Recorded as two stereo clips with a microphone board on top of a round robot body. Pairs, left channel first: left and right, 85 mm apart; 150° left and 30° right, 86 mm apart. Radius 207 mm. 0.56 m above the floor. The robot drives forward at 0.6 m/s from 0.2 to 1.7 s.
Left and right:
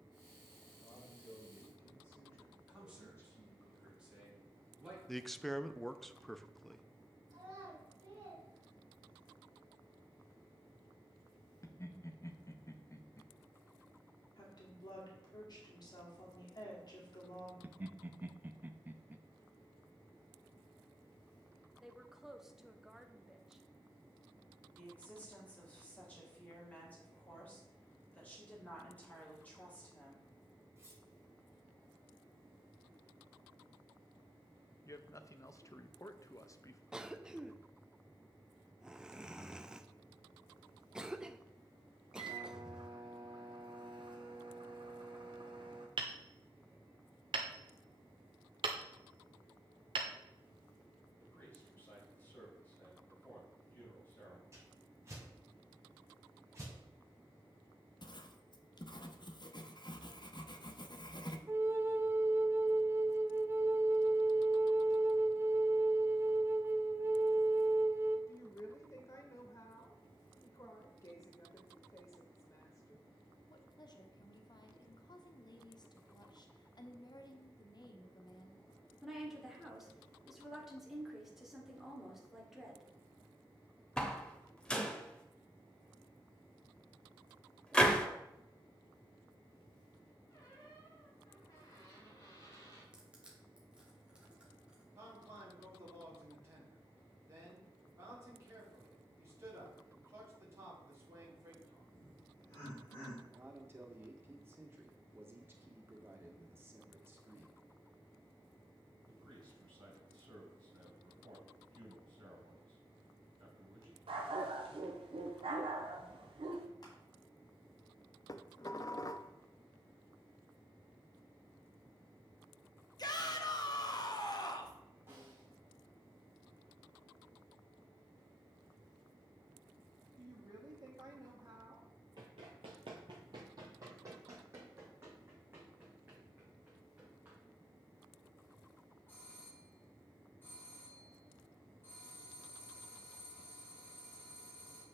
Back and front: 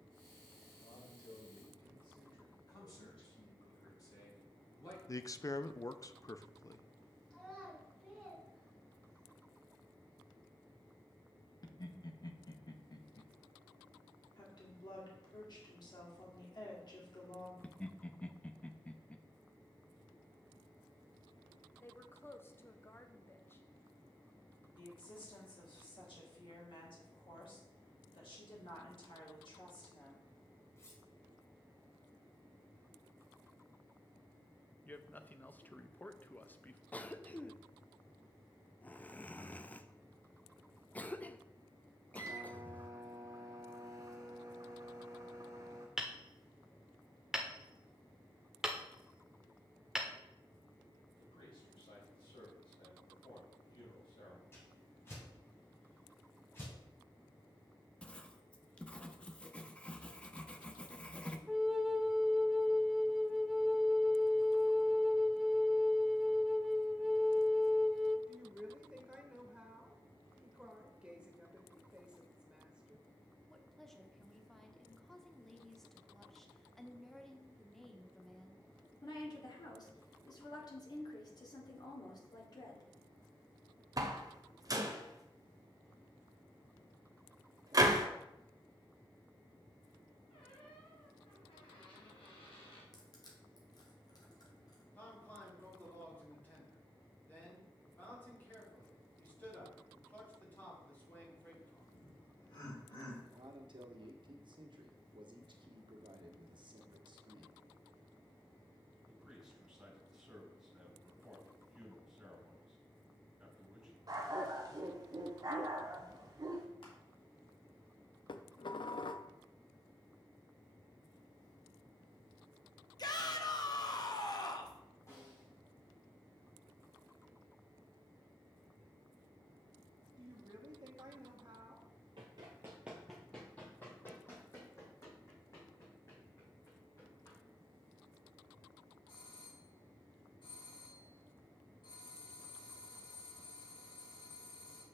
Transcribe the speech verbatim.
The experiment works perfectly. Captain Blood perched himself on the edge of the lawn. They were close to a garden bench. The existence of such a fear meant, of course, that she did not entirely trust him. You have nothing else to report to us before. The priests recited the service and performed the funeral ceremony. Increased to something almost like dread. Tom climbed over the logs in the tender. Then, balancing carefully, he stood up and clutched the top of the swaying freight car. Not until the eighteenth century was each key provided with a separate screen. The priests recited the service and performed funeral ceremonies, after which Get off! Do you really think I know how?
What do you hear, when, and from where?
0.8 s a man speaking: 145° left, 3 m; by 3.7 s 150° left, 3.5 m
2.7 s a man speaking: 170° right, 4.5 m
5.1 s a man speaking: straight behind, 0.7 m
7.3 s a child speaking: 130° right, 4 m
11.6 s laughter: 135° left, 1.1 m
14.4 s a woman speaking: 120° left, 2 m
17.6 s laughter: 145° right, 0.8 m
21.8 s a woman speaking: 170° right, 0.9 m
24.8 s a woman speaking: 165° left, 4 m
30.8 s cutlery clinking: 150° right, 1.6 m
34.9 s a man speaking: 95° left, 0.8 m
36.9 s a cough: 160° right, 0.8 m
42.1 s a microwave: 80° right, 1.5 m
46.0 s hammering: 115° right, 0.5 m
51.2 s a man speaking: 155° left, 4 m
54.5 s a whoosh: 145° right, 2.5 m
58.0 s writing: 75° left, 0.9 m
61.5 s a flute: 115° right, 1.1 m
68.3 s a woman speaking: 50° left, 1.3 m
73.5 s a woman speaking: 65° left, 1.0 m
79.0 s a woman speaking: 175° right, 2.5 m
84.0 s a door slam: 10° left, 1.2 m
90.3 s a squeak: 140° left, 2.5 m
92.9 s crushing: 170° right, 1.7 m
95.0 s a man speaking: 145° right, 2.5 m
101.9 s laughter: 140° left, 3 m
103.3 s a man speaking: 30° right, 1.7 m
109.1 s a man speaking: 115° right, 4 m
114.1 s a dog barking: 75° right, 0.8 m
116.8 s crushing: 135° left, 2 m
118.3 s dishes clattering: 135° left, 0.6 m
123.0 s a shout: 120° left, 1.4 m
125.1 s a snare drum: 155° right, 3.5 m
130.2 s a woman speaking: 65° right, 1.6 m
132.2 s running footsteps: 55° right, 0.7 m; by 137.4 s 160° right, 4 m
139.1 s a doorbell: 155° left, 3.5 m